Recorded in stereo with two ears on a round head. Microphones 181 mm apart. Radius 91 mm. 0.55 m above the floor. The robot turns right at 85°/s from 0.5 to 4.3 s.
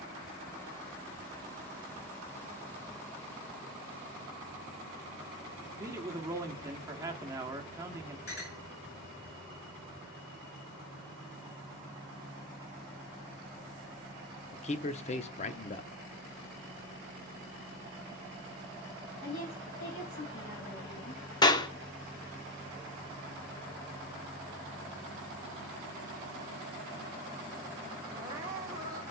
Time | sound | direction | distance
5.8 | a man speaking | 15° right (ahead or behind) | 1.2 m
8.3 | a clink | 50° left (ahead or behind) | 6 m
14.5 | a man speaking | 35° left (ahead or behind) | 0.7 m
19.2 | a woman speaking | 55° left (ahead or behind) | 4.5 m
21.4 | a clap | 20° left (ahead or behind) | 0.9 m
28.1 | crying | 20° right (ahead or behind) | 2.0 m